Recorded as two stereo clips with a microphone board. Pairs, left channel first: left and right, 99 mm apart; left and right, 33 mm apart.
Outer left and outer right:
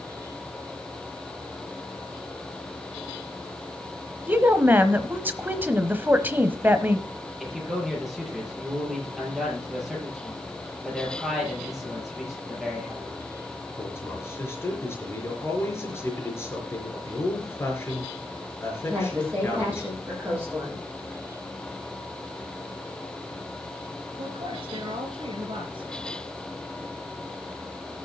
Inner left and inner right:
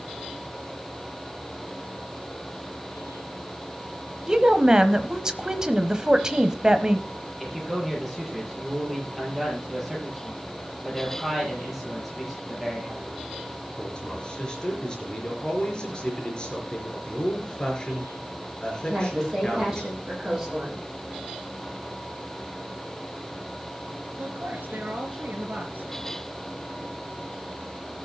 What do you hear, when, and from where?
4.3 s a woman speaking: 20° right (ahead or behind), 1.0 m
7.4 s a man speaking: centre (ahead or behind), 5.5 m
13.8 s a man speaking: 25° left (ahead or behind), 4.5 m
18.8 s a woman speaking: 15° right (ahead or behind), 9 m
24.2 s a man speaking: 55° right (ahead or behind), 3 m